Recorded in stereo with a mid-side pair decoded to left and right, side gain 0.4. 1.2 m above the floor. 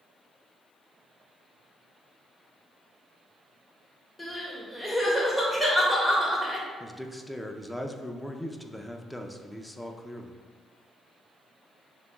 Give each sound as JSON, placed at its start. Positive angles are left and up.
{"t": 4.2, "sound": "crying", "azimuth_deg": 15, "distance_m": 1.7}
{"t": 6.8, "sound": "a man speaking", "azimuth_deg": 5, "distance_m": 0.5}